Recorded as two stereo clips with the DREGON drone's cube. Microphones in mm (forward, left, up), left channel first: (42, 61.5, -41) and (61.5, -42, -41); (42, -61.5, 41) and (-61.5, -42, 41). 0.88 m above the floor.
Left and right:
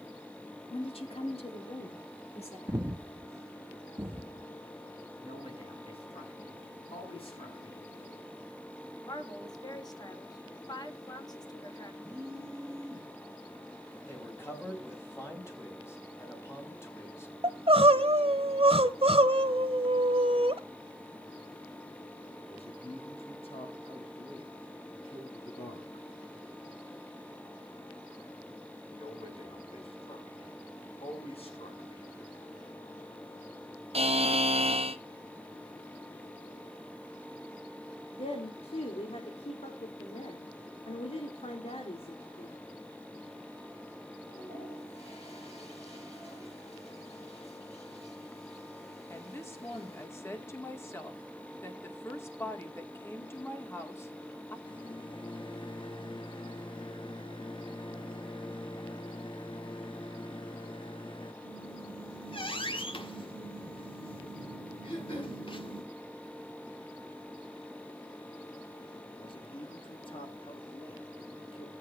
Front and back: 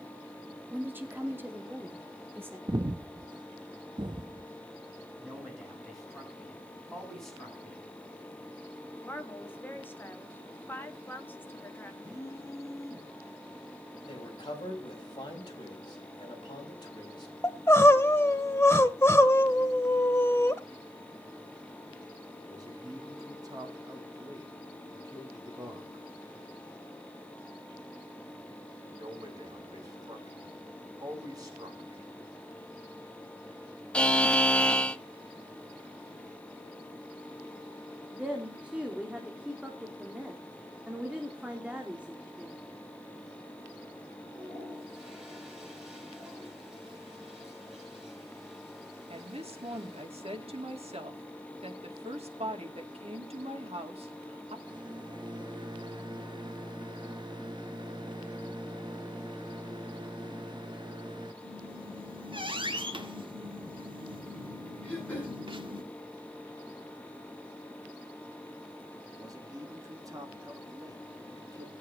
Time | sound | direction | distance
0.7 | a woman speaking | 100° left | 2 m
2.7 | breathing | 140° right | 0.6 m
5.2 | a man speaking | 75° left | 7 m
9.0 | a woman speaking | 55° left | 1.7 m
12.0 | a phone buzzing | 50° left | 4 m
14.1 | a man speaking | 35° left | 4.5 m
17.4 | crying | 75° right | 1.0 m
22.5 | a man speaking | 115° left | 5 m
28.9 | a man speaking | 115° left | 6 m
33.9 | a buzzer | 90° right | 0.7 m
38.1 | a woman speaking | 90° left | 2 m
44.2 | a toilet flushing | 85° left | 8.5 m
49.1 | a woman speaking | 165° left | 2.5 m
54.7 | a microwave | 130° left | 0.7 m
61.4 | a squeak | 130° left | 1.7 m
64.8 | throat clearing | 65° left | 8.5 m
69.2 | a man speaking | 115° left | 2 m